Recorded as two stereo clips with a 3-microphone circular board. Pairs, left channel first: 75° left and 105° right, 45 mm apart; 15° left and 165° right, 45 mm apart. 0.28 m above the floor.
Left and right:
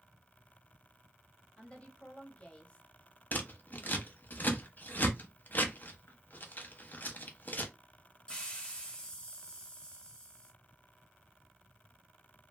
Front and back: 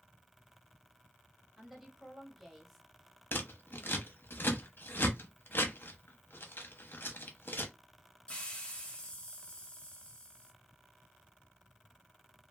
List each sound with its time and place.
1.6 s a woman speaking: 110° left, 1.0 m
3.3 s scissors: 40° left, 0.7 m
8.3 s a hiss: 35° left, 0.8 m